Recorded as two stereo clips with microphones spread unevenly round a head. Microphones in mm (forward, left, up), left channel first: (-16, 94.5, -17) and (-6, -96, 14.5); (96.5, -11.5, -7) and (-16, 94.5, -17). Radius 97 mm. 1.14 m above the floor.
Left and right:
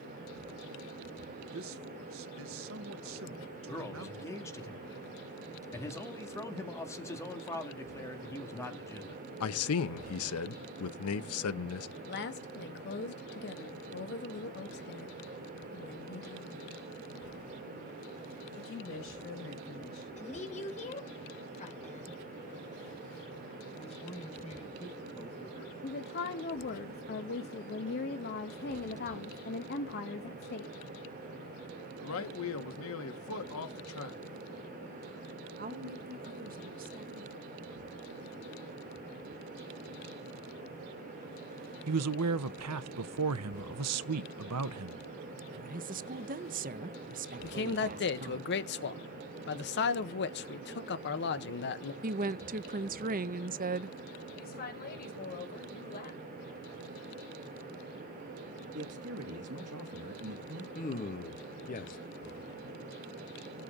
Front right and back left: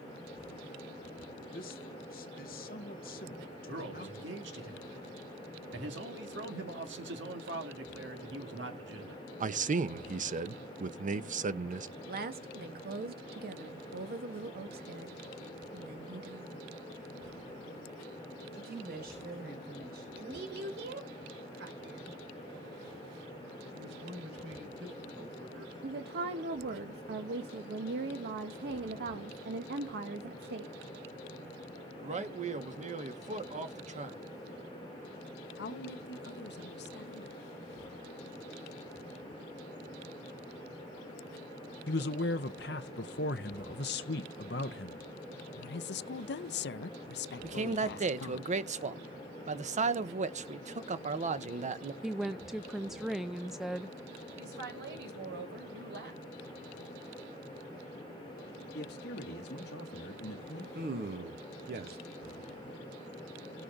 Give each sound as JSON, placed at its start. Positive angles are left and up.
{"t": 1.5, "sound": "a man speaking", "azimuth_deg": -80, "distance_m": 1.1}
{"t": 3.7, "sound": "a man speaking", "azimuth_deg": 170, "distance_m": 2.0}
{"t": 9.4, "sound": "a man speaking", "azimuth_deg": 100, "distance_m": 0.8}
{"t": 12.0, "sound": "a woman speaking", "azimuth_deg": 120, "distance_m": 1.9}
{"t": 18.5, "sound": "a woman speaking", "azimuth_deg": 130, "distance_m": 5.0}
{"t": 20.2, "sound": "a woman speaking", "azimuth_deg": 150, "distance_m": 4.0}
{"t": 23.7, "sound": "a man speaking", "azimuth_deg": 155, "distance_m": 6.0}
{"t": 25.8, "sound": "a woman speaking", "azimuth_deg": 130, "distance_m": 1.4}
{"t": 32.0, "sound": "a man speaking", "azimuth_deg": 95, "distance_m": 1.8}
{"t": 35.6, "sound": "a woman speaking", "azimuth_deg": -35, "distance_m": 1.2}
{"t": 41.9, "sound": "a man speaking", "azimuth_deg": -80, "distance_m": 0.7}
{"t": 45.5, "sound": "a woman speaking", "azimuth_deg": -35, "distance_m": 0.6}
{"t": 47.4, "sound": "a man speaking", "azimuth_deg": 105, "distance_m": 1.1}
{"t": 52.0, "sound": "a woman speaking", "azimuth_deg": -135, "distance_m": 0.6}
{"t": 54.4, "sound": "a woman speaking", "azimuth_deg": 135, "distance_m": 6.0}
{"t": 58.7, "sound": "a man speaking", "azimuth_deg": -70, "distance_m": 1.3}
{"t": 60.8, "sound": "a man speaking", "azimuth_deg": 130, "distance_m": 1.8}